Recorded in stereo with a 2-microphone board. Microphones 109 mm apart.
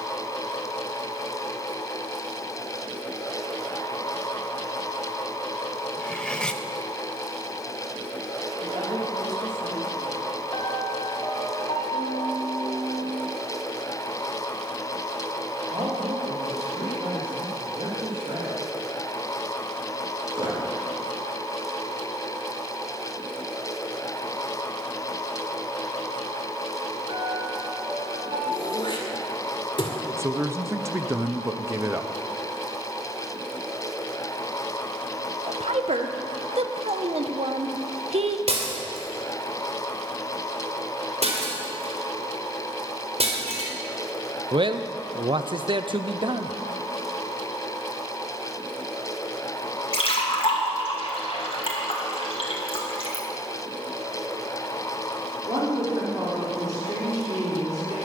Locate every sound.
6.0 s cutlery clinking: 10° left (ahead or behind), 0.8 m
8.6 s a woman speaking: 50° right (ahead or behind), 3 m
10.5 s a piano: 45° left (ahead or behind), 3.5 m
15.7 s a man speaking: 55° right (ahead or behind), 3.5 m
20.4 s a squeak: 45° right (ahead or behind), 4.5 m
27.1 s a piano: 50° right (ahead or behind), 4.5 m
28.5 s throat clearing: 50° left (ahead or behind), 2 m
30.2 s a man speaking: 25° right (ahead or behind), 0.9 m
35.5 s a woman speaking: 70° right (ahead or behind), 1.1 m
38.5 s breaking glass: 75° right (ahead or behind), 3.5 m
44.5 s a man speaking: 50° right (ahead or behind), 0.8 m
49.9 s a splash: 55° left (ahead or behind), 2.5 m
55.5 s a woman speaking: 35° right (ahead or behind), 4 m